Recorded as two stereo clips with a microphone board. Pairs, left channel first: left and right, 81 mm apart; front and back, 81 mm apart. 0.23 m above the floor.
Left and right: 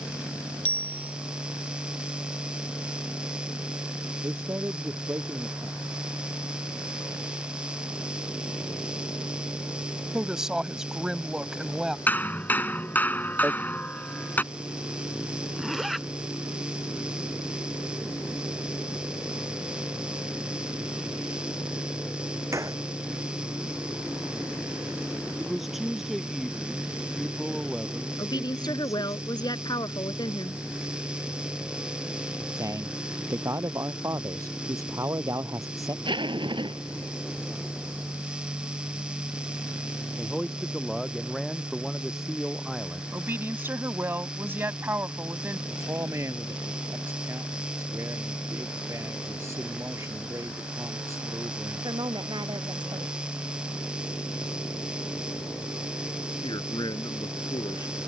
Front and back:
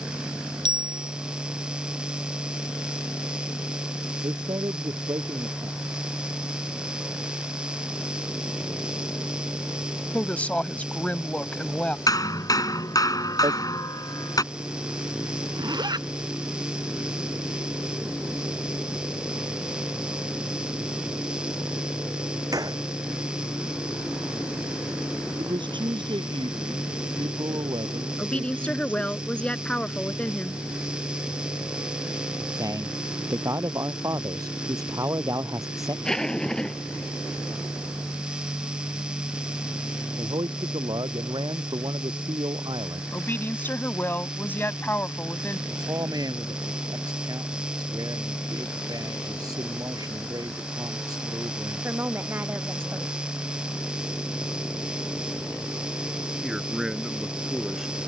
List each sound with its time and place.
0.7 s a bicycle bell: 160° left
4.2 s a man speaking: 150° right
10.1 s a woman speaking: 20° right
12.1 s hammering: 25° left
13.4 s hammering: 170° right
15.6 s a zipper: straight behind
22.5 s a gunshot: 140° right
25.4 s a man speaking: 175° right
28.2 s a woman speaking: 75° left
32.6 s a man speaking: 135° right
36.0 s a zipper: 80° right
40.2 s a man speaking: straight behind
43.1 s a woman speaking: 45° right
45.7 s a man speaking: 145° right
51.8 s a woman speaking: 115° right
56.4 s a man speaking: 95° left